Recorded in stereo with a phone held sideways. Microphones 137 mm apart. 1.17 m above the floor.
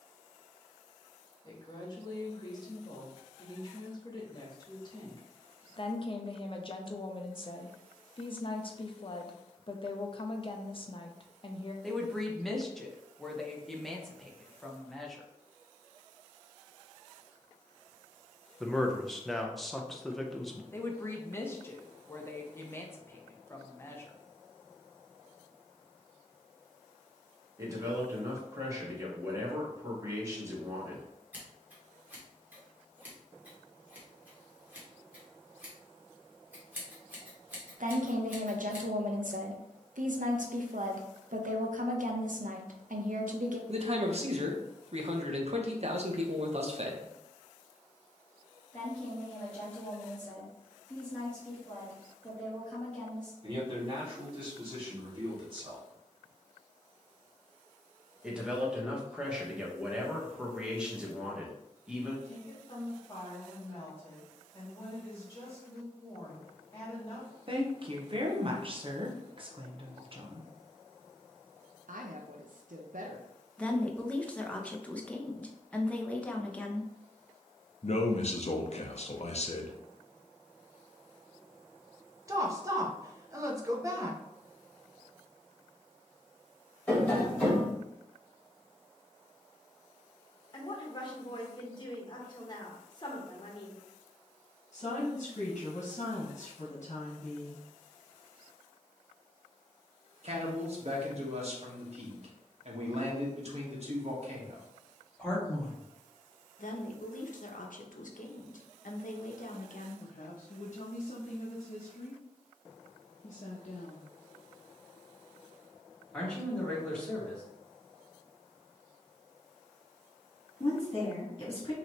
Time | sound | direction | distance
1.4 | a woman speaking | 30° left (ahead or behind) | 1.6 m
5.8 | a woman speaking | 40° left (ahead or behind) | 0.7 m
11.8 | a woman speaking | centre (ahead or behind) | 0.9 m
18.6 | a man speaking | centre (ahead or behind) | 0.8 m
20.7 | a woman speaking | 15° left (ahead or behind) | 0.9 m
27.6 | a man speaking | 25° right (ahead or behind) | 1.7 m
31.3 | scissors | 15° right (ahead or behind) | 1.7 m
37.8 | a woman speaking | 70° right (ahead or behind) | 0.9 m
43.7 | a man speaking | 50° right (ahead or behind) | 0.9 m
48.7 | a woman speaking | 10° left (ahead or behind) | 1.4 m
53.4 | a man speaking | 35° right (ahead or behind) | 2.5 m
58.2 | a man speaking | 5° right (ahead or behind) | 1.3 m
62.2 | a woman speaking | 25° left (ahead or behind) | 2.0 m
67.5 | a woman speaking | 40° right (ahead or behind) | 0.9 m
71.9 | a woman speaking | 70° right (ahead or behind) | 0.6 m
73.6 | a woman speaking | 10° left (ahead or behind) | 0.7 m
77.8 | a man speaking | 50° left (ahead or behind) | 0.7 m
82.3 | a woman speaking | 25° right (ahead or behind) | 1.0 m
86.9 | tapping | 10° left (ahead or behind) | 2 m
90.5 | a woman speaking | 35° left (ahead or behind) | 1.3 m
94.7 | a woman speaking | 50° left (ahead or behind) | 1.4 m
100.2 | a man speaking | 50° right (ahead or behind) | 1.5 m
105.2 | a man speaking | 10° left (ahead or behind) | 1.9 m
106.6 | a woman speaking | 70° left (ahead or behind) | 0.9 m
110.0 | a woman speaking | 55° left (ahead or behind) | 0.8 m
116.1 | a man speaking | 10° left (ahead or behind) | 2 m
120.6 | a woman speaking | 35° left (ahead or behind) | 1.8 m